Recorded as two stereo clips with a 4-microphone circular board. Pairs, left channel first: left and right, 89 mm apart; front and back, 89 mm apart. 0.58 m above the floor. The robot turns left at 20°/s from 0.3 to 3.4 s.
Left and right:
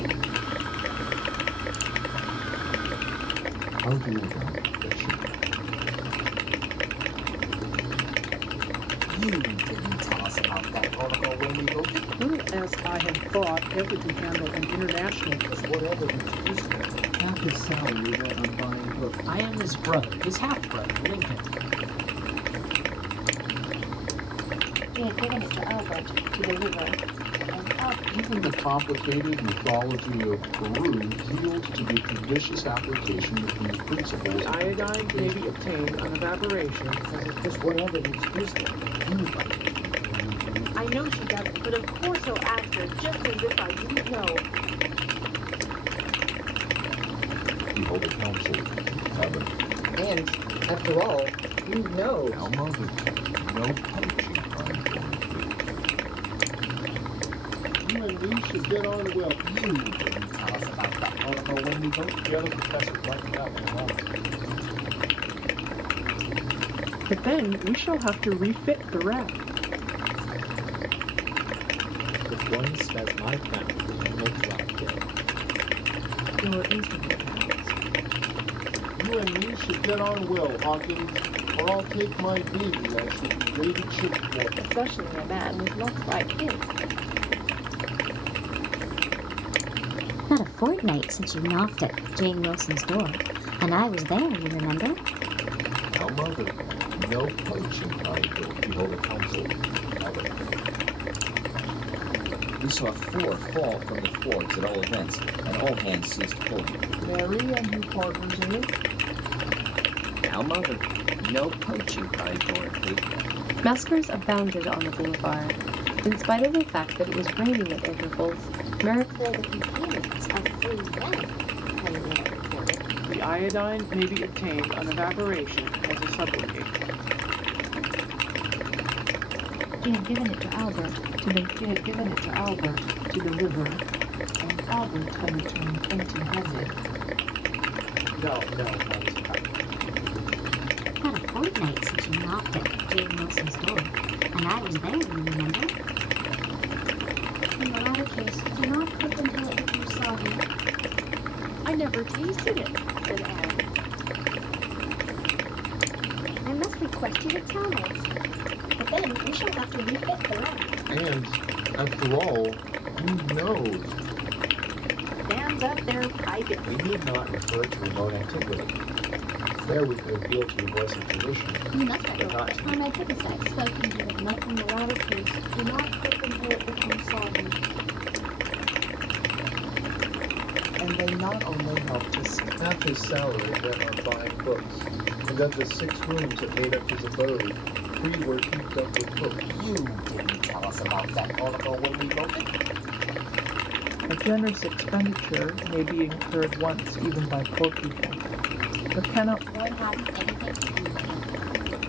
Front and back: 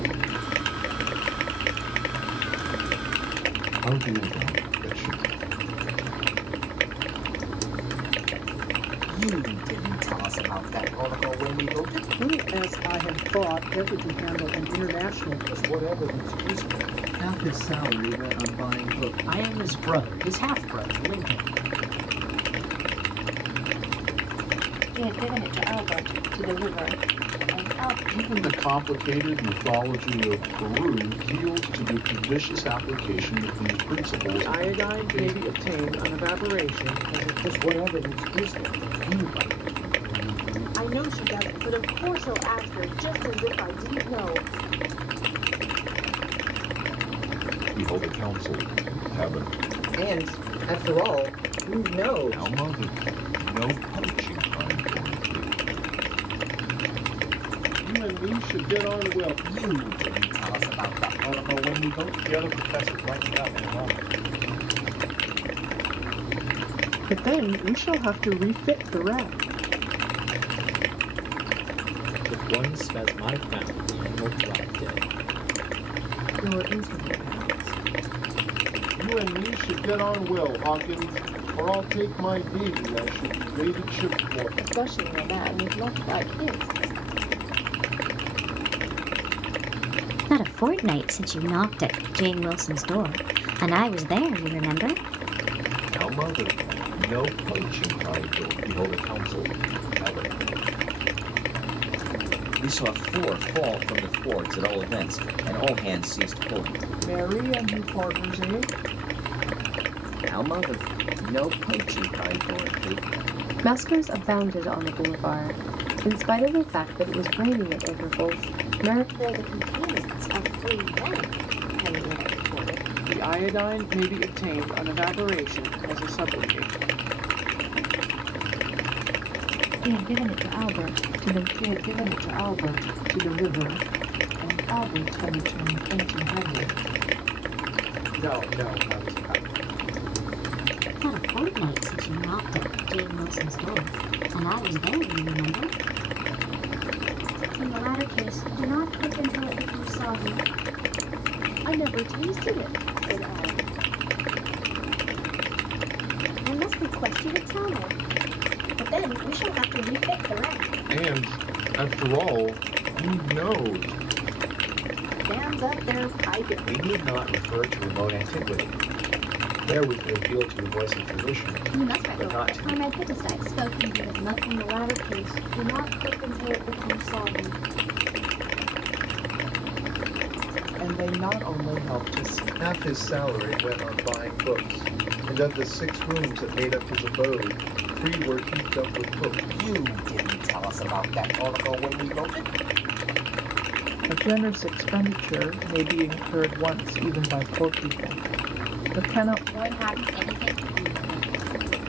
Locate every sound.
3.8 s a man speaking: 80° left, 1.2 m
9.1 s a man speaking: 125° left, 2.5 m
12.2 s a woman speaking: 15° right, 0.7 m
15.5 s a man speaking: 130° left, 1.6 m
17.2 s a man speaking: 80° left, 3 m
19.3 s a man speaking: 130° right, 1.3 m
24.9 s a woman speaking: 110° left, 3.5 m
28.1 s a man speaking: 100° left, 3 m
34.3 s a woman speaking: 150° right, 1.0 m
37.4 s a man speaking: 120° left, 2.5 m
40.8 s a woman speaking: 15° left, 1.5 m
47.8 s a man speaking: 80° left, 1.9 m
50.0 s a man speaking: 70° left, 1.9 m
52.3 s a man speaking: 85° right, 1.0 m
57.8 s a man speaking: 80° left, 3.5 m
59.4 s a man speaking: 85° left, 3 m
62.3 s a man speaking: 105° left, 3.5 m
67.1 s a woman speaking: 155° right, 0.8 m
72.3 s a man speaking: 90° right, 0.7 m
76.4 s a woman speaking: 65° left, 2.5 m
79.0 s a man speaking: 70° left, 2.5 m
84.6 s a woman speaking: 20° left, 1.2 m
90.3 s a woman speaking: 90° left, 0.8 m
95.9 s a man speaking: 105° left, 2 m
98.6 s a man speaking: 80° left, 2 m
102.6 s a man speaking: 100° left, 2 m
107.0 s a woman speaking: 90° left, 1.8 m
110.3 s a man speaking: 175° left, 0.8 m
113.6 s a woman speaking: 175° left, 0.9 m
119.1 s a woman speaking: 120° left, 1.7 m
123.1 s a woman speaking: 150° right, 0.8 m
129.8 s a woman speaking: 140° left, 0.6 m
131.6 s a woman speaking: 40° left, 1.7 m
138.2 s a man speaking: 125° left, 2 m
141.0 s a woman speaking: 10° right, 1.7 m
147.6 s a woman speaking: 120° left, 3 m
151.7 s a woman speaking: 5° left, 0.8 m
156.4 s a woman speaking: 40° left, 1.3 m
158.8 s a woman speaking: 120° left, 3.5 m
160.9 s a man speaking: 80° left, 1.2 m
165.3 s a woman speaking: 165° right, 1.1 m
166.7 s a man speaking: 95° left, 3 m
171.7 s a woman speaking: 115° left, 3.5 m
174.4 s a woman speaking: 80° left, 2 m
180.8 s a woman speaking: 120° left, 1.4 m
182.6 s a man speaking: 85° left, 3 m
189.5 s a man speaking: 90° left, 3.5 m
194.1 s a woman speaking: 135° left, 0.9 m
199.5 s a woman speaking: 95° left, 3 m